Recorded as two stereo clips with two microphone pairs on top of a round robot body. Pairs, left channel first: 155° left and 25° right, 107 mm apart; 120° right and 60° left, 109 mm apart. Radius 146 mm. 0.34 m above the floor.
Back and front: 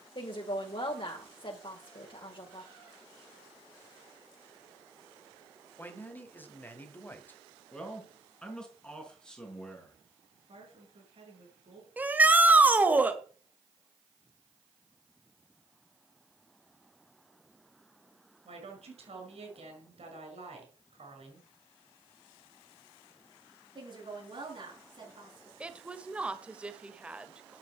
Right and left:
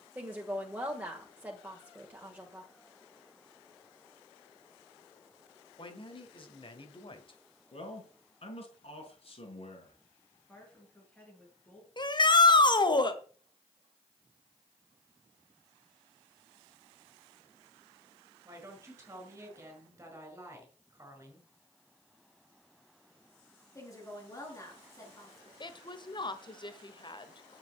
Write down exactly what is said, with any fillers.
Things are going well now, said Phosphor to Enjolras. Why, Nanny, is Nanny Dwight? Well, I must off somewhere. Apart from coquetting with Bolt? No! Why don't you tell me again that I lie, Carling? Things are going well now, said Phosphor. It was not as if he had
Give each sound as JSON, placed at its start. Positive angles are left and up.
{"t": 0.1, "sound": "a woman speaking", "azimuth_deg": 140, "distance_m": 2.0}
{"t": 5.8, "sound": "a man speaking", "azimuth_deg": -135, "distance_m": 2.5}
{"t": 7.7, "sound": "a man speaking", "azimuth_deg": -125, "distance_m": 5.0}
{"t": 10.5, "sound": "a woman speaking", "azimuth_deg": -45, "distance_m": 6.0}
{"t": 12.0, "sound": "a shout", "azimuth_deg": -100, "distance_m": 1.9}
{"t": 18.4, "sound": "a woman speaking", "azimuth_deg": -10, "distance_m": 6.0}
{"t": 23.8, "sound": "a woman speaking", "azimuth_deg": -65, "distance_m": 8.0}
{"t": 25.6, "sound": "a woman speaking", "azimuth_deg": -105, "distance_m": 1.6}